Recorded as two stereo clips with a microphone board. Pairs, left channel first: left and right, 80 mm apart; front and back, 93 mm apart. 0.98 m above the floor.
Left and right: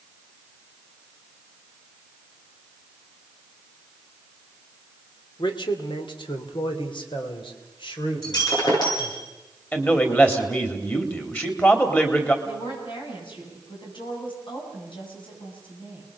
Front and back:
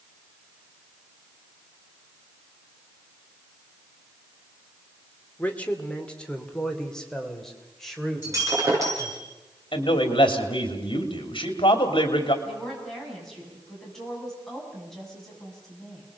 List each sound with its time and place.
5.4 s a man speaking: 75° left, 2.5 m; by 9.2 s 90° left, 4 m
8.2 s breaking glass: 125° left, 9 m
9.7 s a man speaking: 25° left, 3 m
12.4 s a woman speaking: 85° left, 8.5 m